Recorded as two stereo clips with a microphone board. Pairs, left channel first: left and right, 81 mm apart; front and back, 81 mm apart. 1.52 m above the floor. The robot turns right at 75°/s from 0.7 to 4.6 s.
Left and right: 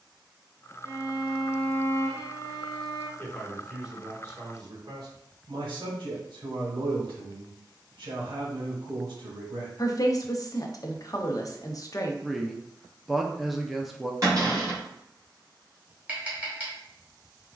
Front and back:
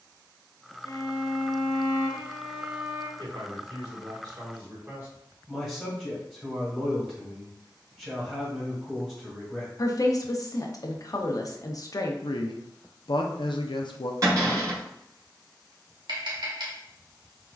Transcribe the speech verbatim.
If I refuse without spouse's request, my subjects who are loyal to me shall have no cause to regret. Her face was set and colorless and straight. Read, but as against what?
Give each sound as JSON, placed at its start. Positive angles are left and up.
{"t": 0.8, "sound": "a violin", "azimuth_deg": -40, "distance_m": 0.6}
{"t": 3.2, "sound": "a man speaking", "azimuth_deg": 135, "distance_m": 1.6}
{"t": 5.5, "sound": "a man speaking", "azimuth_deg": -100, "distance_m": 1.4}
{"t": 9.8, "sound": "a woman speaking", "azimuth_deg": 45, "distance_m": 0.6}
{"t": 12.2, "sound": "a man speaking", "azimuth_deg": -5, "distance_m": 0.5}
{"t": 14.2, "sound": "a cupboard door", "azimuth_deg": -135, "distance_m": 1.6}
{"t": 16.1, "sound": "tapping", "azimuth_deg": -160, "distance_m": 1.1}